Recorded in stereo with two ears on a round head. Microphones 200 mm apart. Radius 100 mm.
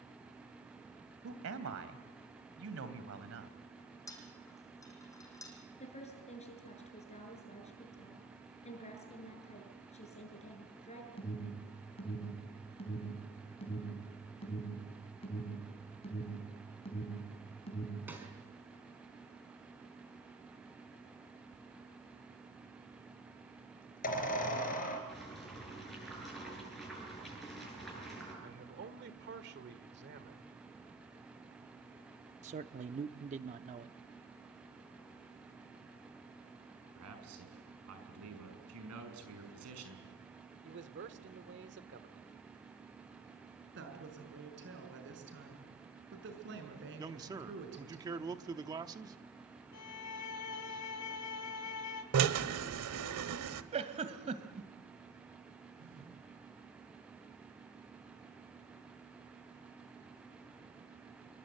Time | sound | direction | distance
1.2 | a man speaking | 65° right (ahead or behind) | 3 m
4.1 | a dropped coin | 15° left (ahead or behind) | 4.5 m
5.8 | a woman speaking | 30° left (ahead or behind) | 6.5 m
11.2 | an alarm | 25° left (ahead or behind) | 5 m
18.1 | a snare drum | 10° right (ahead or behind) | 4.5 m
21.5 | a squeak | 40° left (ahead or behind) | 4 m
25.1 | boiling | centre (ahead or behind) | 10 m
28.4 | a man speaking | 50° right (ahead or behind) | 1.8 m
32.4 | a man speaking | 30° right (ahead or behind) | 0.7 m
37.0 | a man speaking | 80° right | 6 m
40.6 | a man speaking | 55° right (ahead or behind) | 1.6 m
43.8 | a woman speaking | 55° right (ahead or behind) | 6 m
47.0 | a man speaking | 15° right (ahead or behind) | 1.0 m
49.7 | a violin | 80° left | 2 m
52.1 | a drill | 75° right (ahead or behind) | 1.4 m
53.7 | a giggle | 30° right (ahead or behind) | 1.8 m
55.8 | a phone buzzing | 65° right (ahead or behind) | 5.5 m